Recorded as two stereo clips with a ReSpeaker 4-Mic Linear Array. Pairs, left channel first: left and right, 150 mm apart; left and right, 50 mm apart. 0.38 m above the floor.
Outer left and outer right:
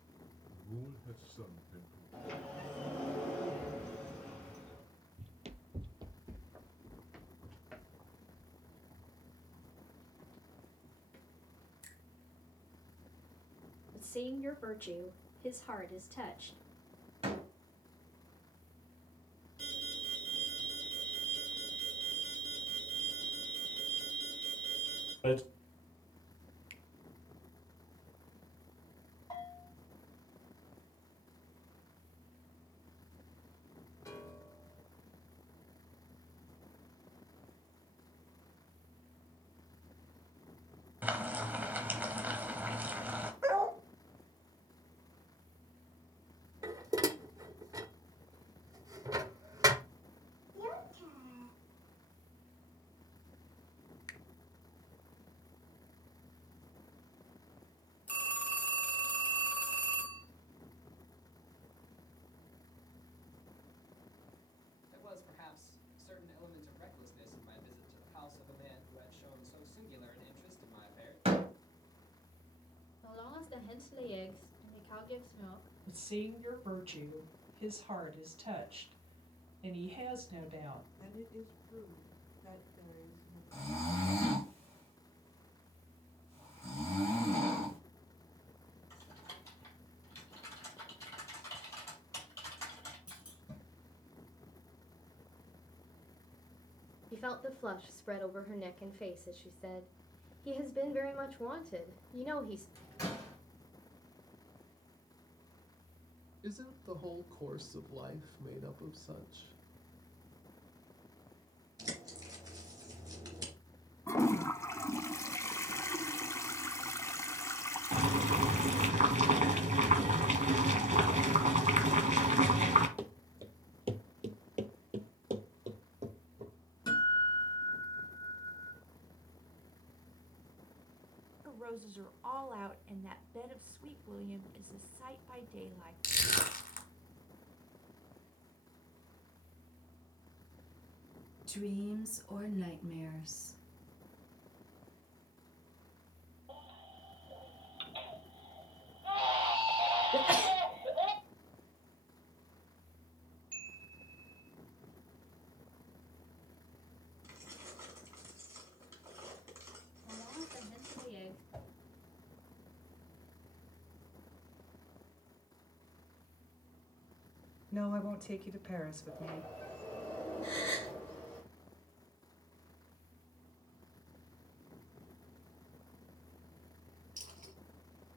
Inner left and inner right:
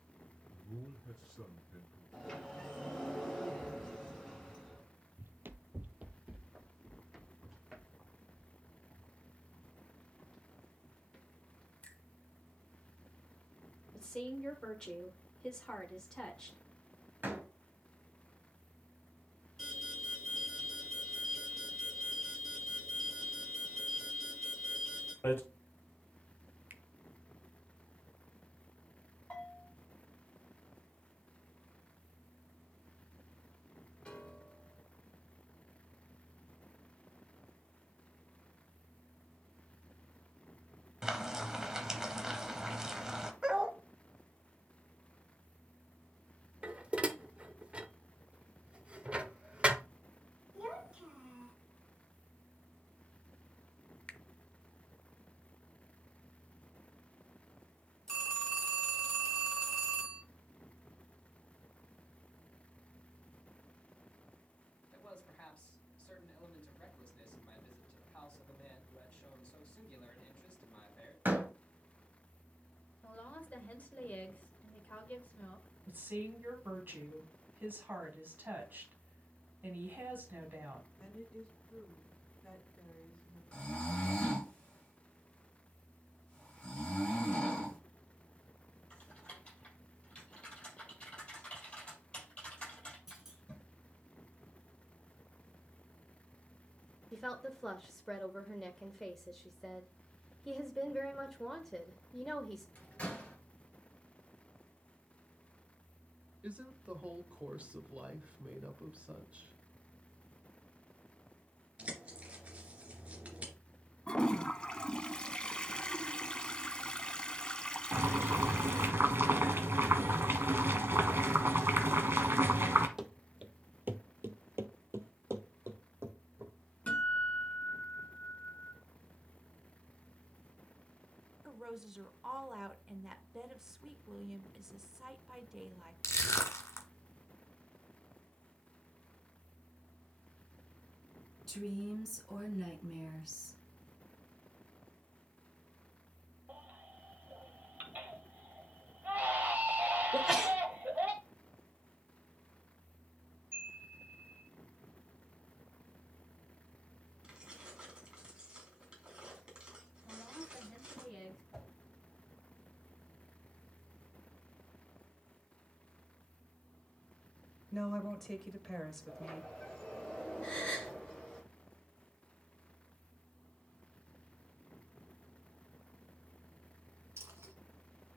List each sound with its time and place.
0.5 s a man speaking: 10° left (ahead or behind), 5.5 m
2.1 s a sliding door: 5° left (ahead or behind), 5.5 m
5.2 s running footsteps: 55° right (ahead or behind), 0.5 m; by 11.7 s 10° left (ahead or behind), 4 m
11.8 s a finger snap: 30° left (ahead or behind), 2.5 m
13.9 s a woman speaking: 15° left (ahead or behind), 1.3 m
17.2 s a door slam: 40° right (ahead or behind), 2 m
19.6 s an alarm: 5° left (ahead or behind), 6 m
25.2 s hammering: 50° left (ahead or behind), 1.7 m
26.7 s a finger snap: 40° right (ahead or behind), 0.8 m
29.3 s a bell: 25° left (ahead or behind), 2.5 m
34.0 s a piano: 20° left (ahead or behind), 1.2 m
41.0 s frying: 10° right (ahead or behind), 1.0 m
43.4 s a dog barking: 20° right (ahead or behind), 0.8 m
46.6 s dishes clattering: 25° right (ahead or behind), 0.6 m
50.5 s a child speaking: 20° right (ahead or behind), 3.5 m
54.1 s a finger snap: 25° left (ahead or behind), 0.6 m
58.1 s a phone ringing: 10° left (ahead or behind), 3 m
64.9 s a man speaking: 25° left (ahead or behind), 3 m
71.2 s a door slam: 40° right (ahead or behind), 1.8 m
73.0 s a woman speaking: 35° left (ahead or behind), 1.5 m
75.9 s a woman speaking: 45° right (ahead or behind), 2.5 m
81.0 s a woman speaking: 20° left (ahead or behind), 3 m
83.5 s snoring: 20° left (ahead or behind), 4 m
88.9 s typing on a keyboard: 20° left (ahead or behind), 5.5 m
93.1 s a clunk: 5° right (ahead or behind), 4 m
97.1 s a woman speaking: 5° left (ahead or behind), 0.9 m
102.8 s a door slam: 25° left (ahead or behind), 4 m
106.4 s a woman speaking: 30° right (ahead or behind), 1.0 m
111.8 s a bird: 25° right (ahead or behind), 2.5 m
114.1 s a toilet flushing: 20° left (ahead or behind), 0.5 m
117.9 s boiling: 55° right (ahead or behind), 1.1 m
123.0 s running footsteps: 10° right (ahead or behind), 0.8 m; by 126.5 s 50° right (ahead or behind), 1.4 m
126.9 s a guitar: 30° left (ahead or behind), 5 m
131.4 s a woman speaking: 10° right (ahead or behind), 0.8 m
136.0 s crushing: 80° left, 1.5 m
141.5 s a woman speaking: 5° left (ahead or behind), 3.5 m
146.5 s a baby crying: 40° right (ahead or behind), 1.4 m
150.1 s a sneeze: 10° right (ahead or behind), 1.3 m
153.5 s a chime: 55° right (ahead or behind), 2.5 m
157.2 s keys jangling: 20° right (ahead or behind), 2.5 m
160.1 s a woman speaking: centre (ahead or behind), 3 m
161.5 s a whoosh: 5° left (ahead or behind), 2.5 m
167.7 s a woman speaking: 5° left (ahead or behind), 1.6 m
169.1 s a sliding door: 15° left (ahead or behind), 6 m
170.4 s a gasp: 20° left (ahead or behind), 5 m
177.2 s a dropped coin: 65° right (ahead or behind), 1.4 m